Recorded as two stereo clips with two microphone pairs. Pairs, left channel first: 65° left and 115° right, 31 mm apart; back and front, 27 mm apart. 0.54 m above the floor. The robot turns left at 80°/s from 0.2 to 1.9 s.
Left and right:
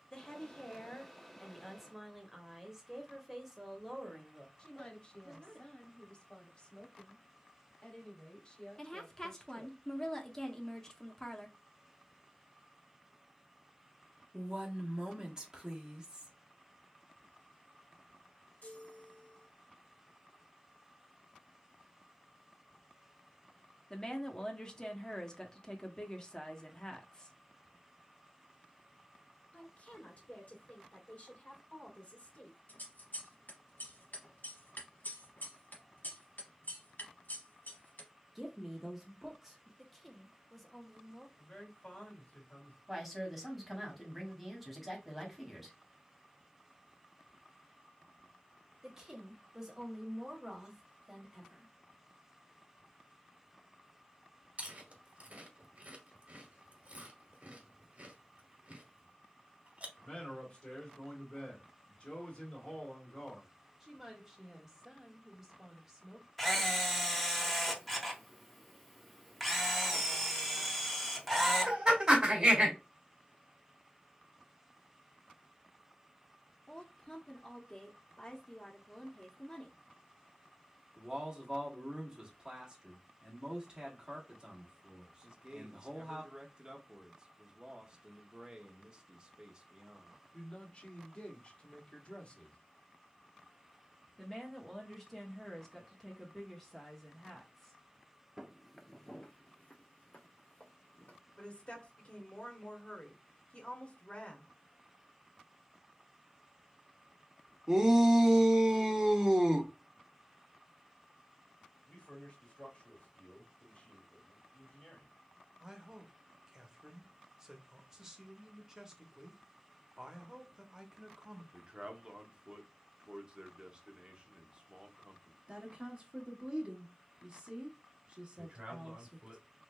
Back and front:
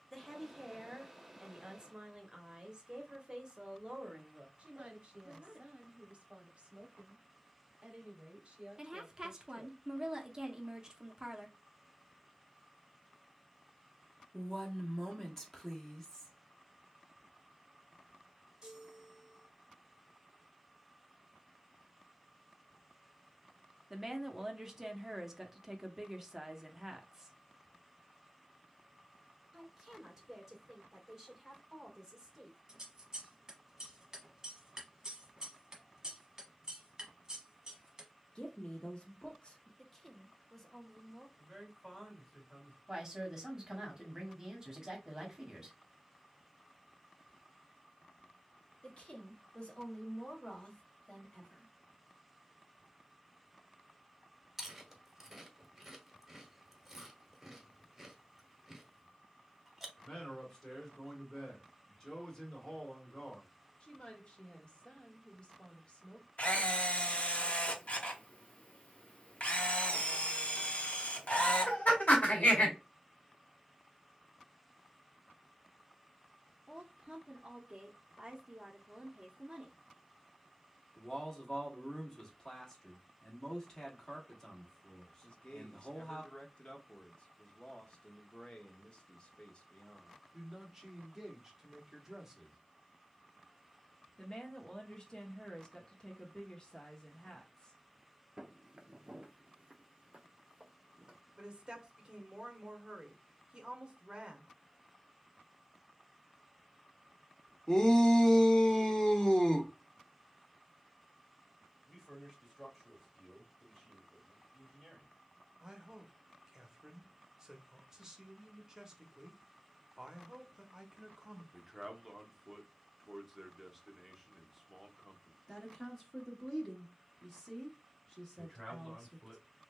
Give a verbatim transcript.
The heavy hair and the unsmiling eyes gave her face a lowering look. She might if she had a son who was fond of smoking. At any rate, she ought to. At half past one, Marilla again emerged from the parlor. One moment, please. The man that will understand her has got to take a bigger size in hats. I cannot bear to think that they should have all this estate. Give me those books. The king was only more... Very fond, Mister Thomas. Why, sir, the sums come out and bring the answers exactly like figures. The king was only more wroth than ever. Men are upstairs going to bed. Jo is in the hall on guard. She might if she had a son who was fond of smoke. Old Pump and Aldgate buys the article and pays the money. The walls of all the rooms was plastered, and most had carpets on the floors. His gaze, and the whole house directed upwards, was lost in the gray and misty space beyond. Did not she engage to make your dresses? The man that will understand her has got to take a bigger size in hats. But his steps became more and more hurried. He almost ran. Ooh! We furnish the structural steel for the sheet equipment and engineering. I hope, Catherine, said Aunt Cecilia majestically, I hope that I can accommodate. They traveled on foot towards their destination in small company. That accounts for the bleeding. You see, she said. They traveled on foot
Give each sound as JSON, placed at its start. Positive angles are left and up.
{"t": 0.1, "sound": "a woman speaking", "azimuth_deg": 100, "distance_m": 0.9}
{"t": 4.6, "sound": "a woman speaking", "azimuth_deg": 25, "distance_m": 1.0}
{"t": 8.8, "sound": "a woman speaking", "azimuth_deg": 30, "distance_m": 0.7}
{"t": 14.3, "sound": "a woman speaking", "azimuth_deg": -130, "distance_m": 1.3}
{"t": 18.6, "sound": "a chime", "azimuth_deg": 65, "distance_m": 1.5}
{"t": 23.9, "sound": "a woman speaking", "azimuth_deg": 60, "distance_m": 0.7}
{"t": 29.5, "sound": "a woman speaking", "azimuth_deg": 80, "distance_m": 1.9}
{"t": 32.7, "sound": "scissors", "azimuth_deg": 70, "distance_m": 0.9}
{"t": 38.4, "sound": "a woman speaking", "azimuth_deg": 160, "distance_m": 0.7}
{"t": 39.8, "sound": "a woman speaking", "azimuth_deg": 135, "distance_m": 0.7}
{"t": 41.4, "sound": "a man speaking", "azimuth_deg": 100, "distance_m": 2.0}
{"t": 42.9, "sound": "a man speaking", "azimuth_deg": -20, "distance_m": 1.3}
{"t": 48.8, "sound": "a woman speaking", "azimuth_deg": 180, "distance_m": 1.5}
{"t": 54.6, "sound": "chewing", "azimuth_deg": -80, "distance_m": 1.0}
{"t": 60.0, "sound": "a man speaking", "azimuth_deg": 105, "distance_m": 2.0}
{"t": 63.8, "sound": "a woman speaking", "azimuth_deg": 170, "distance_m": 1.4}
{"t": 66.4, "sound": "a camera shutter", "azimuth_deg": 150, "distance_m": 0.9}
{"t": 71.3, "sound": "laughter", "azimuth_deg": -170, "distance_m": 1.5}
{"t": 76.7, "sound": "a woman speaking", "azimuth_deg": 40, "distance_m": 0.8}
{"t": 81.0, "sound": "a man speaking", "azimuth_deg": -140, "distance_m": 1.3}
{"t": 85.2, "sound": "a man speaking", "azimuth_deg": -165, "distance_m": 0.8}
{"t": 90.3, "sound": "a man speaking", "azimuth_deg": 75, "distance_m": 1.1}
{"t": 94.2, "sound": "a woman speaking", "azimuth_deg": 135, "distance_m": 0.8}
{"t": 98.4, "sound": "footsteps", "azimuth_deg": -55, "distance_m": 0.6}
{"t": 101.3, "sound": "a woman speaking", "azimuth_deg": 45, "distance_m": 1.1}
{"t": 107.7, "sound": "a shout", "azimuth_deg": -170, "distance_m": 0.7}
{"t": 111.9, "sound": "a man speaking", "azimuth_deg": 95, "distance_m": 2.0}
{"t": 115.6, "sound": "a man speaking", "azimuth_deg": -50, "distance_m": 0.8}
{"t": 121.5, "sound": "a man speaking", "azimuth_deg": -80, "distance_m": 0.7}
{"t": 125.5, "sound": "a woman speaking", "azimuth_deg": -115, "distance_m": 0.8}
{"t": 128.4, "sound": "a man speaking", "azimuth_deg": -115, "distance_m": 1.5}